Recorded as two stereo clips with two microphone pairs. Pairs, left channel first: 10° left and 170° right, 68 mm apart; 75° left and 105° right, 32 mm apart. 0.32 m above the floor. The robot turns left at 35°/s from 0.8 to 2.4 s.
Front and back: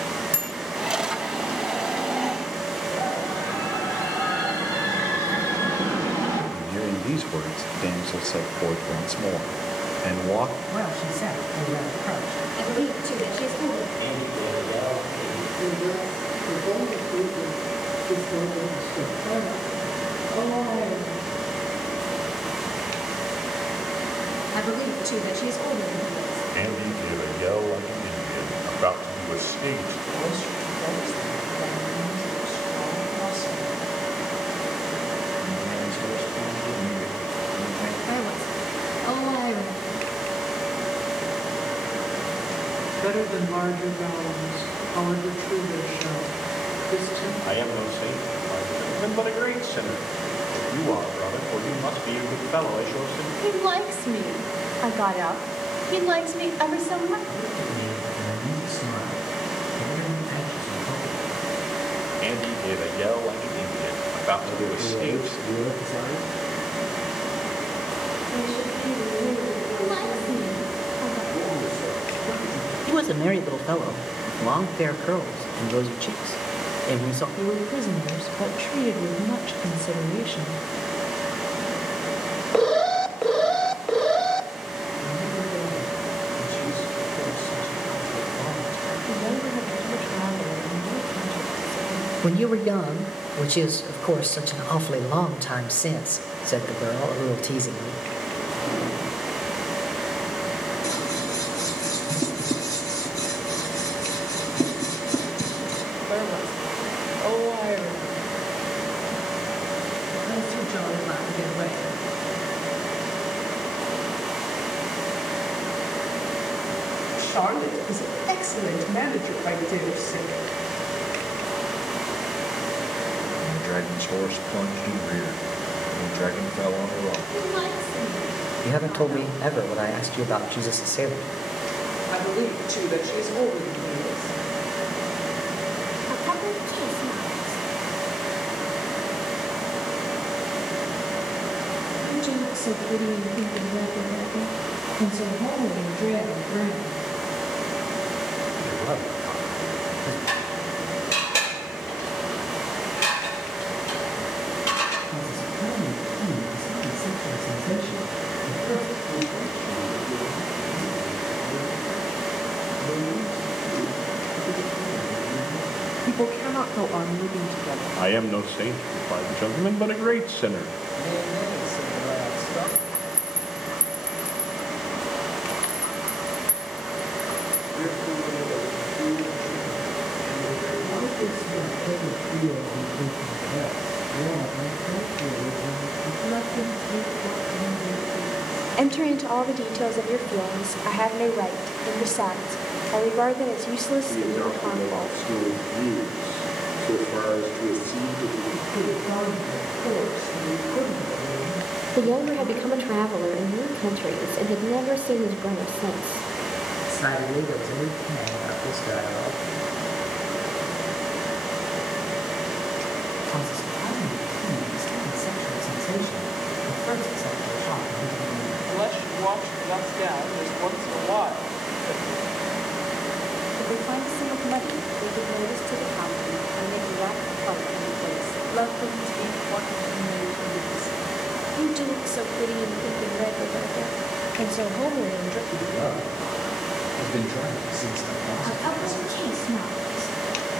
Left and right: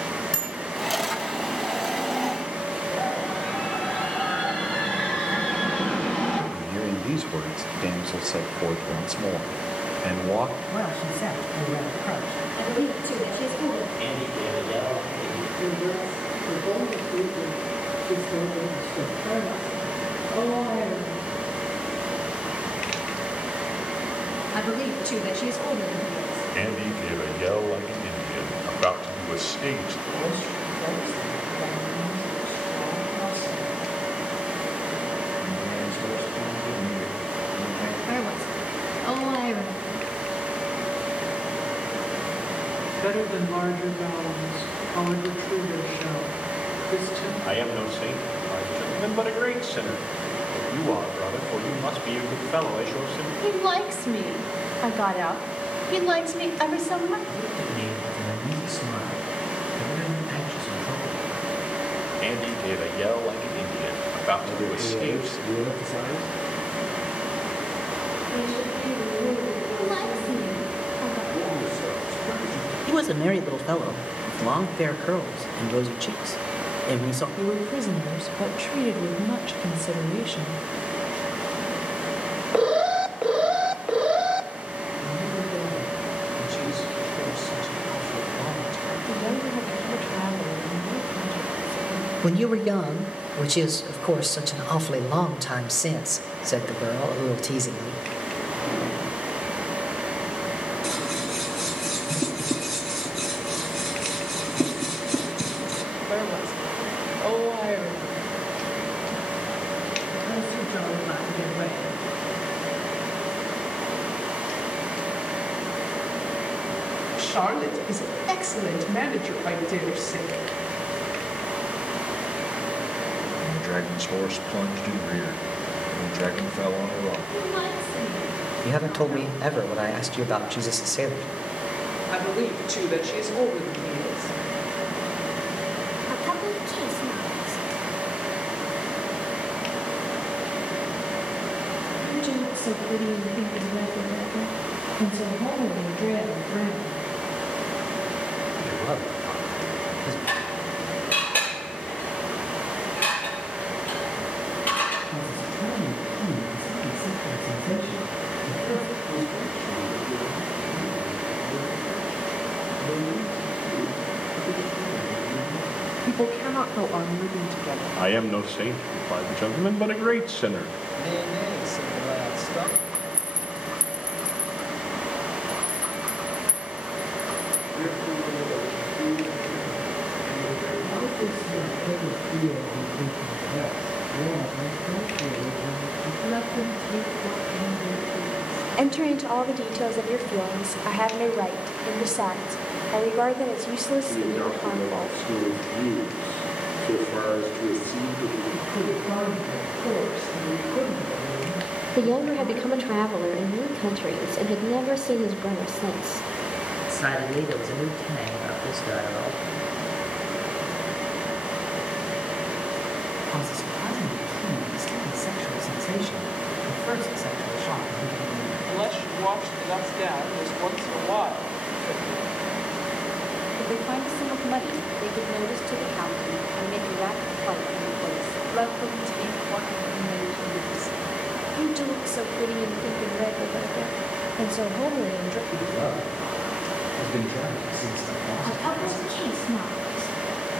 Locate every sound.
0.3 s a bicycle bell: 140° left, 3 m
2.9 s a scream: 20° left, 10 m
6.5 s a man speaking: 55° right, 1.1 m
10.7 s a man speaking: 95° left, 2.5 m
12.6 s a woman speaking: 80° left, 8 m
14.0 s a man speaking: 10° left, 7.5 m
15.6 s a woman speaking: 75° left, 3 m
19.2 s a woman speaking: 15° left, 5 m
24.5 s a woman speaking: 25° left, 3 m
26.6 s a man speaking: 175° left, 1.2 m
30.1 s a woman speaking: 65° left, 9 m
35.4 s a man speaking: 80° left, 7 m
38.1 s a woman speaking: 20° left, 2.5 m
43.0 s a woman speaking: 70° left, 3.5 m
47.4 s a man speaking: 5° left, 2.5 m
53.4 s a woman speaking: 135° left, 1.6 m
57.3 s a man speaking: 10° right, 4.5 m
62.2 s a man speaking: 130° left, 1.1 m
64.4 s a man speaking: 20° right, 5 m
68.3 s a woman speaking: 45° left, 10 m
69.7 s a woman speaking: 75° left, 1.6 m
71.3 s a man speaking: 5° left, 7 m
72.9 s a man speaking: 35° left, 1.0 m
77.4 s a woman speaking: 30° right, 0.9 m
82.5 s an alarm: 60° right, 0.8 m
85.0 s a man speaking: 15° left, 1.5 m
89.1 s a woman speaking: 90° left, 1.4 m
92.2 s a man speaking: 5° left, 1.0 m
98.5 s a drawer: 5° right, 8.5 m
100.8 s scissors: 10° right, 1.7 m
106.1 s a woman speaking: 160° right, 1.5 m
110.3 s a woman speaking: 85° left, 3.5 m
117.2 s a woman speaking: 20° right, 3 m
123.4 s a man speaking: 10° right, 0.9 m
127.3 s a woman speaking: 75° left, 4.5 m
128.7 s a man speaking: 15° right, 1.1 m
132.1 s a woman speaking: straight ahead, 5 m
136.1 s a woman speaking: 175° left, 1.0 m
142.0 s a woman speaking: 45° left, 6 m
148.6 s a man speaking: 150° right, 1.3 m
150.3 s dishes clattering: 55° left, 5.5 m
155.1 s a man speaking: 85° left, 5 m
159.1 s a man speaking: 60° left, 3 m
166.1 s a woman speaking: 60° left, 1.3 m
168.0 s a man speaking: 50° left, 1.1 m
171.0 s a man speaking: 15° right, 1.3 m
172.7 s a rattle: 30° right, 1.8 m
177.7 s a man speaking: 60° left, 9 m
180.8 s a man speaking: 15° right, 5.5 m
186.2 s a woman speaking: 30° left, 5 m
188.8 s a woman speaking: 60° right, 1.0 m
194.1 s a man speaking: 70° left, 3 m
198.5 s a woman speaking: 20° left, 7.5 m
202.0 s a woman speaking: 135° right, 1.1 m
206.9 s a man speaking: 25° right, 3.5 m
213.3 s a man speaking: 15° right, 2.5 m
218.7 s a woman speaking: 140° right, 1.5 m
223.6 s a woman speaking: 155° right, 1.1 m
228.5 s a woman speaking: 20° right, 1.5 m
231.6 s a woman speaking: 100° right, 0.9 m
235.5 s a man speaking: 55° left, 6.5 m
238.4 s a woman speaking: 30° left, 4 m